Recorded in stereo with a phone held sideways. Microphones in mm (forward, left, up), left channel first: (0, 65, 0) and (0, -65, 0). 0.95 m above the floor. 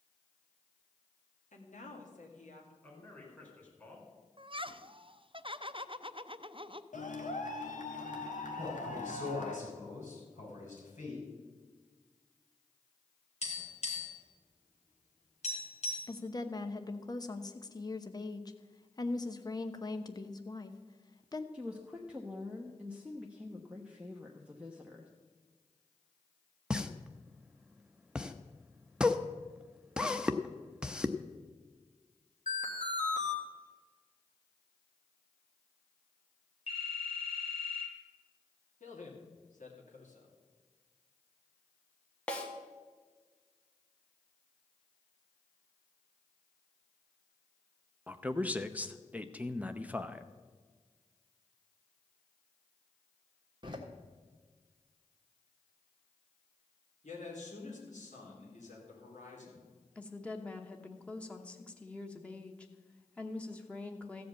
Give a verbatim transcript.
And now, said he, a Merry Christmas, Bob. Well, pretty sore, I suppose, over his defeat. As the dead man had been close on sixty years of age, and Missus Vrain claimed to be his wife, She was quick to learn and soon became a great favorite with the visitors. Kill him, said Makosa. October sixth, eighteen ninety-five. Yet as soon as the sun is at the horizon. As the dead man had been close on sixty years of age, and Missus Vrain claimed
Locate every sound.
1.5 s a woman speaking: 70° left (ahead or behind), 2 m
2.8 s a man speaking: 10° left (ahead or behind), 4 m
4.4 s laughter: 40° right (ahead or behind), 0.5 m
6.9 s a clap: 70° left (ahead or behind), 1.5 m
8.6 s a man speaking: 65° left (ahead or behind), 6 m
13.4 s tapping: 55° left (ahead or behind), 3.5 m
16.1 s a woman speaking: 30° left (ahead or behind), 0.8 m
21.5 s a woman speaking: 10° right (ahead or behind), 0.9 m
26.7 s a pop: 5° right (ahead or behind), 0.6 m
32.5 s an alarm: 65° left (ahead or behind), 2.0 m
36.7 s a phone ringing: 45° left (ahead or behind), 3.5 m
38.8 s a man speaking: 70° left (ahead or behind), 2.5 m
42.3 s a snare drum: 10° left (ahead or behind), 1.4 m
48.1 s a man speaking: 10° right (ahead or behind), 0.7 m
53.6 s a door slam: 35° right (ahead or behind), 1.4 m
57.0 s a man speaking: 65° left (ahead or behind), 3.5 m
60.0 s a woman speaking: 10° left (ahead or behind), 1.0 m